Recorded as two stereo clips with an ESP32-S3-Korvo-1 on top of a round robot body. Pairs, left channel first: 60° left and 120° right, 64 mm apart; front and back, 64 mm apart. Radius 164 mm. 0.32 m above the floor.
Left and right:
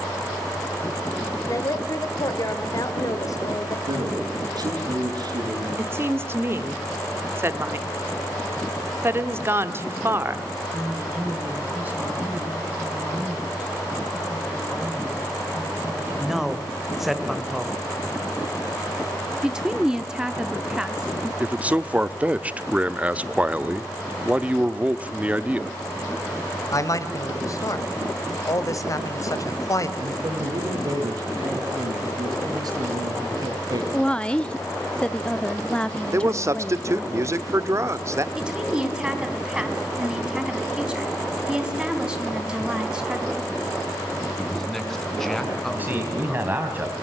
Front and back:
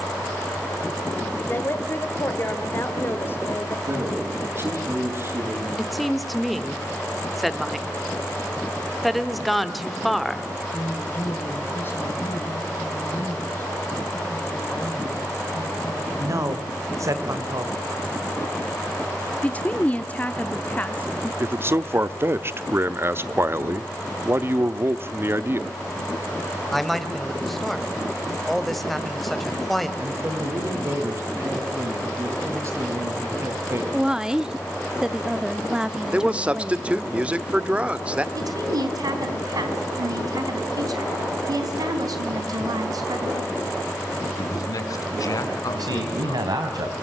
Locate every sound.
1.5 s a woman speaking: 50° left, 2 m
3.9 s a man speaking: 130° right, 9 m
5.8 s a woman speaking: 90° right, 1.8 m
10.7 s a woman speaking: 55° right, 3.5 m
16.2 s a man speaking: 155° left, 2.5 m
19.4 s a woman speaking: 50° right, 1.2 m
21.4 s a man speaking: 175° right, 1.0 m
26.7 s a man speaking: 90° left, 2 m
30.0 s a man speaking: 135° right, 8 m
33.9 s a woman speaking: 115° left, 0.9 m
36.1 s a man speaking: 115° right, 1.5 m
38.4 s a woman speaking: 165° left, 3.5 m
44.4 s a man speaking: 25° right, 4 m
45.7 s a man speaking: straight behind, 3 m